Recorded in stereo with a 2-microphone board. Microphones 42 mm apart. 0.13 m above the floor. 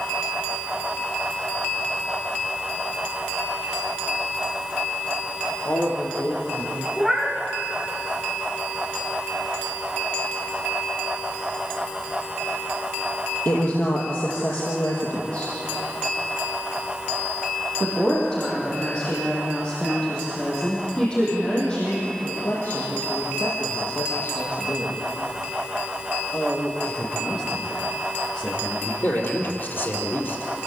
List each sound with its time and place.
5.7 s a woman speaking: 55° left (ahead or behind), 5 m
7.0 s a cat meowing: centre (ahead or behind), 3.5 m
13.4 s a woman speaking: 65° left (ahead or behind), 4 m
17.8 s a woman speaking: 20° left (ahead or behind), 6.5 m
22.2 s a man speaking: 75° left (ahead or behind), 7.5 m
26.3 s a man speaking: 15° left (ahead or behind), 5.5 m
29.0 s a man speaking: 55° left (ahead or behind), 4.5 m